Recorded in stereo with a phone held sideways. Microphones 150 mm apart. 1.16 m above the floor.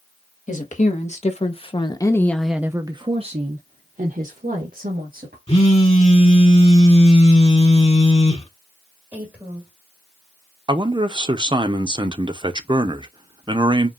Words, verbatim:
his appearance different from any I had ever before seen, and his flight somewhat surprising. April. I wonder if Sir Simon sent him to fetch Bernard, and arranged...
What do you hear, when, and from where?
0.5 s a woman speaking: 60° left (ahead or behind), 1.4 m; by 5.4 s 80° right, 1.8 m
5.5 s a phone buzzing: 40° left (ahead or behind), 1.3 m
9.1 s a woman speaking: 20° right (ahead or behind), 2.0 m
10.7 s a man speaking: 30° right (ahead or behind), 0.5 m